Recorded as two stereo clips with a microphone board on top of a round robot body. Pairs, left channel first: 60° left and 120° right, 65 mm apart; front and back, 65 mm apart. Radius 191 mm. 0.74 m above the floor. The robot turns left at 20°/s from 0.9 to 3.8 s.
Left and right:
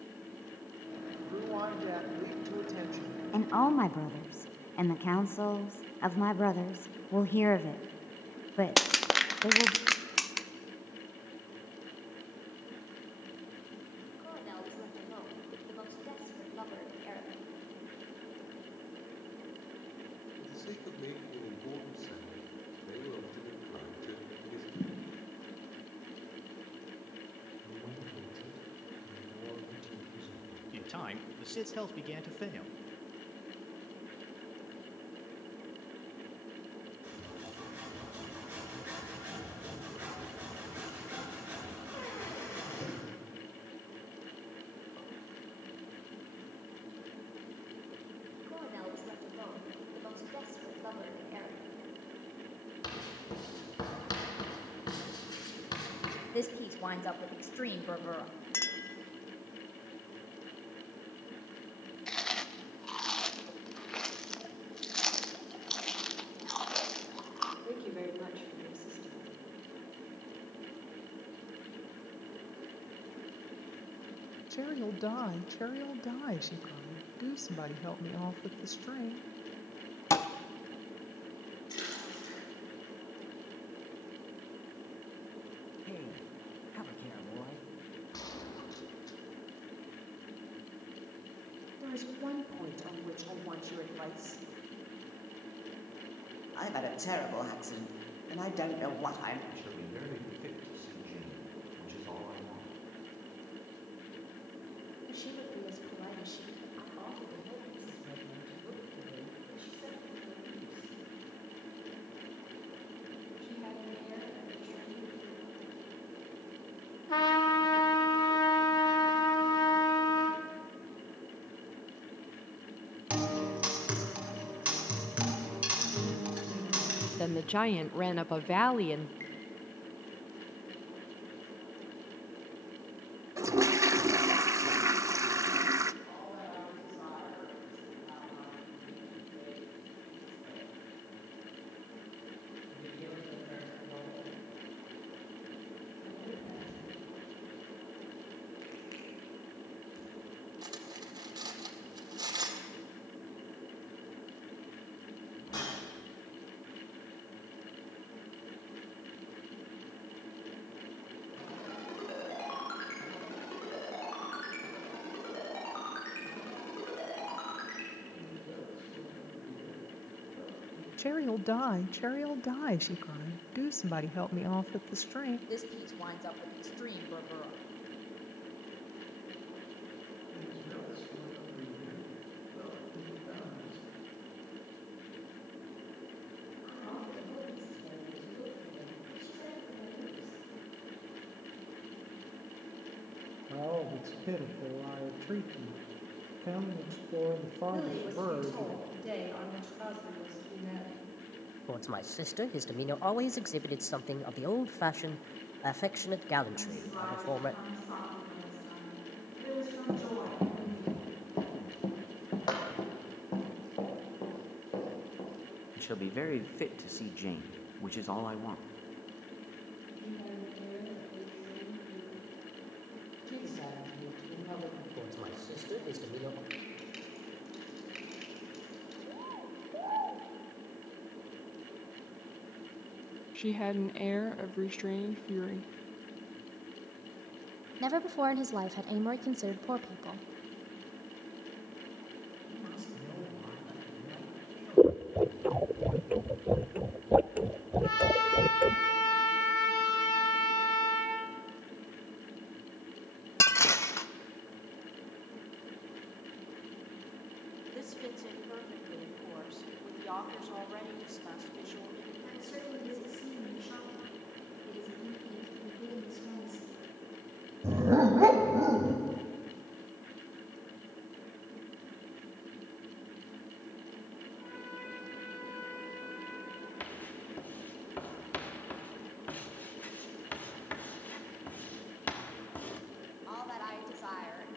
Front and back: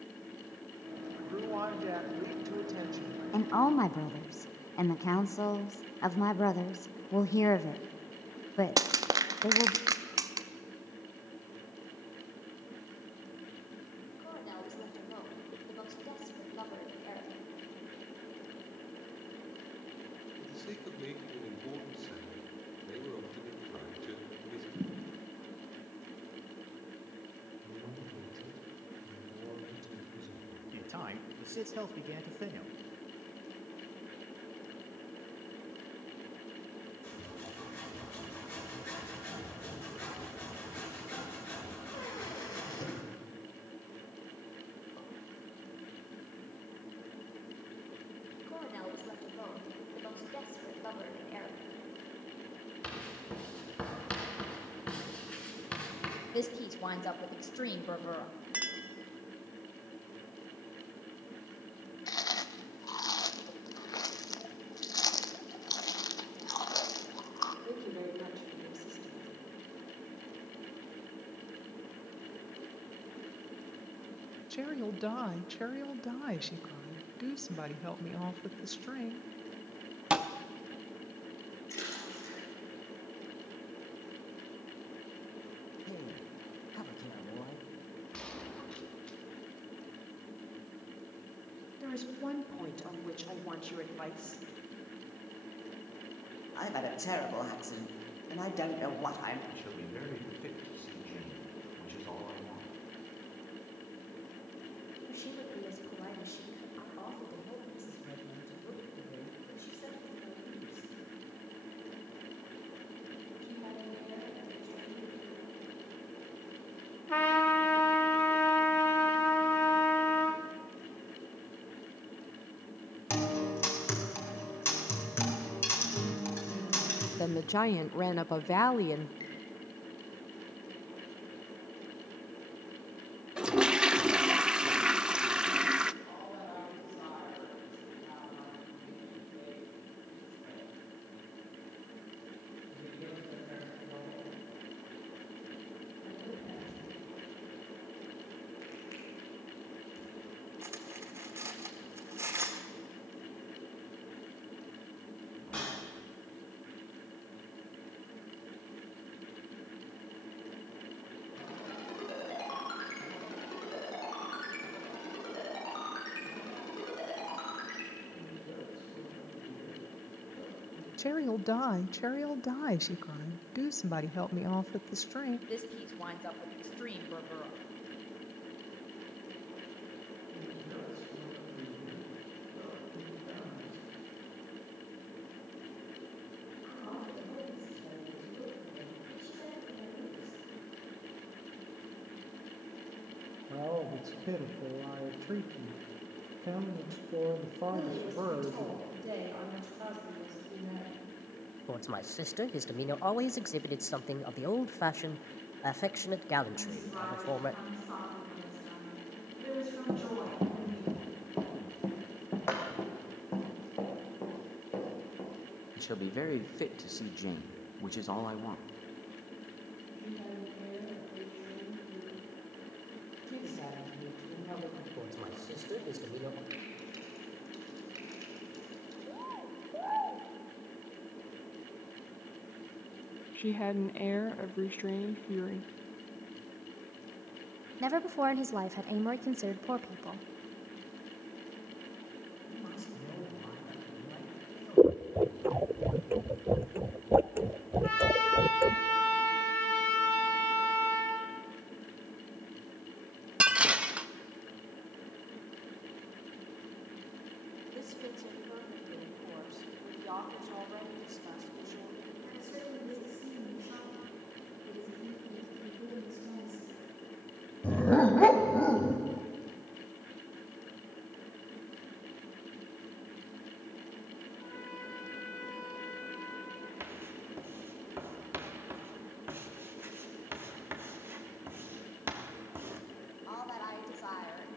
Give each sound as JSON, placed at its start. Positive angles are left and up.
{"t": 1.1, "sound": "a woman speaking", "azimuth_deg": -125, "distance_m": 2.0}
{"t": 3.3, "sound": "a woman speaking", "azimuth_deg": 25, "distance_m": 0.9}
{"t": 8.8, "sound": "crushing", "azimuth_deg": 150, "distance_m": 0.6}
{"t": 14.2, "sound": "a woman speaking", "azimuth_deg": -5, "distance_m": 3.0}
{"t": 20.4, "sound": "a man speaking", "azimuth_deg": 90, "distance_m": 3.0}
{"t": 24.8, "sound": "a thud", "azimuth_deg": 110, "distance_m": 3.5}
{"t": 27.6, "sound": "a man speaking", "azimuth_deg": 160, "distance_m": 4.5}
{"t": 30.7, "sound": "a man speaking", "azimuth_deg": 145, "distance_m": 1.3}
{"t": 37.0, "sound": "sawing", "azimuth_deg": -50, "distance_m": 8.5}
{"t": 41.9, "sound": "a squeak", "azimuth_deg": 10, "distance_m": 3.0}
{"t": 48.5, "sound": "a woman speaking", "azimuth_deg": -65, "distance_m": 3.5}
{"t": 52.8, "sound": "writing", "azimuth_deg": 75, "distance_m": 2.5}
{"t": 56.3, "sound": "a woman speaking", "azimuth_deg": 10, "distance_m": 1.6}
{"t": 58.5, "sound": "a clink", "azimuth_deg": 115, "distance_m": 0.7}
{"t": 62.1, "sound": "chewing", "azimuth_deg": -20, "distance_m": 0.7}
{"t": 67.7, "sound": "a woman speaking", "azimuth_deg": 170, "distance_m": 3.5}
{"t": 74.5, "sound": "a woman speaking", "azimuth_deg": 85, "distance_m": 1.0}
{"t": 80.1, "sound": "a thud", "azimuth_deg": 105, "distance_m": 0.6}
{"t": 81.7, "sound": "a splash", "azimuth_deg": 45, "distance_m": 5.5}
{"t": 85.9, "sound": "a man speaking", "azimuth_deg": 0, "distance_m": 1.3}
{"t": 88.1, "sound": "a gunshot", "azimuth_deg": 75, "distance_m": 1.8}
{"t": 91.8, "sound": "a woman speaking", "azimuth_deg": -75, "distance_m": 2.5}
{"t": 96.5, "sound": "a man speaking", "azimuth_deg": 30, "distance_m": 2.5}
{"t": 99.5, "sound": "a man speaking", "azimuth_deg": -60, "distance_m": 3.5}
{"t": 105.1, "sound": "a woman speaking", "azimuth_deg": 45, "distance_m": 3.5}
{"t": 106.8, "sound": "a woman speaking", "azimuth_deg": -50, "distance_m": 4.0}
{"t": 113.4, "sound": "a woman speaking", "azimuth_deg": 145, "distance_m": 7.0}
{"t": 117.1, "sound": "a trumpet", "azimuth_deg": 65, "distance_m": 0.5}
{"t": 123.1, "sound": "a guitar", "azimuth_deg": -50, "distance_m": 4.0}
{"t": 127.2, "sound": "a woman speaking", "azimuth_deg": -5, "distance_m": 0.6}
{"t": 129.2, "sound": "tapping", "azimuth_deg": 5, "distance_m": 2.5}
{"t": 133.4, "sound": "a toilet flushing", "azimuth_deg": -105, "distance_m": 0.6}
{"t": 136.0, "sound": "a woman speaking", "azimuth_deg": 10, "distance_m": 10.0}
{"t": 142.7, "sound": "a man speaking", "azimuth_deg": 120, "distance_m": 7.0}
{"t": 146.0, "sound": "a crack", "azimuth_deg": 35, "distance_m": 5.5}
{"t": 150.6, "sound": "cutlery clinking", "azimuth_deg": -130, "distance_m": 1.8}
{"t": 155.4, "sound": "a whoosh", "azimuth_deg": 75, "distance_m": 9.5}
{"t": 161.4, "sound": "a ringtone", "azimuth_deg": 5, "distance_m": 7.5}
{"t": 168.1, "sound": "a man speaking", "azimuth_deg": -5, "distance_m": 4.5}
{"t": 171.0, "sound": "a woman speaking", "azimuth_deg": 20, "distance_m": 0.6}
{"t": 175.5, "sound": "a woman speaking", "azimuth_deg": 70, "distance_m": 1.9}
{"t": 180.3, "sound": "a man speaking", "azimuth_deg": 130, "distance_m": 8.5}
{"t": 186.6, "sound": "a woman speaking", "azimuth_deg": 60, "distance_m": 9.5}
{"t": 193.5, "sound": "a man speaking", "azimuth_deg": -160, "distance_m": 1.5}
{"t": 197.7, "sound": "a woman speaking", "azimuth_deg": 160, "distance_m": 4.0}
{"t": 201.7, "sound": "a man speaking", "azimuth_deg": 30, "distance_m": 0.7}
{"t": 206.6, "sound": "a woman speaking", "azimuth_deg": 80, "distance_m": 8.0}
{"t": 209.9, "sound": "running footsteps", "azimuth_deg": -155, "distance_m": 1.8}
{"t": 215.8, "sound": "a man speaking", "azimuth_deg": 10, "distance_m": 1.2}
{"t": 219.9, "sound": "a woman speaking", "azimuth_deg": 55, "distance_m": 5.5}
{"t": 223.3, "sound": "a woman speaking", "azimuth_deg": 40, "distance_m": 3.5}
{"t": 225.0, "sound": "a man speaking", "azimuth_deg": -150, "distance_m": 2.5}
{"t": 226.5, "sound": "frying", "azimuth_deg": 155, "distance_m": 6.0}
{"t": 229.1, "sound": "a bird", "azimuth_deg": -105, "distance_m": 0.8}
{"t": 233.3, "sound": "a woman speaking", "azimuth_deg": 0, "distance_m": 0.7}
{"t": 237.8, "sound": "a woman speaking", "azimuth_deg": -135, "distance_m": 0.7}
{"t": 242.5, "sound": "a man speaking", "azimuth_deg": -40, "distance_m": 5.0}
{"t": 244.8, "sound": "scissors", "azimuth_deg": -170, "distance_m": 0.6}
{"t": 247.8, "sound": "a trumpet", "azimuth_deg": 70, "distance_m": 5.0}
{"t": 253.4, "sound": "dishes clattering", "azimuth_deg": 110, "distance_m": 0.6}
{"t": 257.7, "sound": "a woman speaking", "azimuth_deg": 160, "distance_m": 3.0}
{"t": 262.2, "sound": "a woman speaking", "azimuth_deg": 150, "distance_m": 10.0}
{"t": 267.6, "sound": "a dog barking", "azimuth_deg": -70, "distance_m": 1.7}
{"t": 274.4, "sound": "a trumpet", "azimuth_deg": -15, "distance_m": 5.0}
{"t": 276.8, "sound": "writing", "azimuth_deg": 125, "distance_m": 1.5}
{"t": 283.3, "sound": "a woman speaking", "azimuth_deg": -30, "distance_m": 2.5}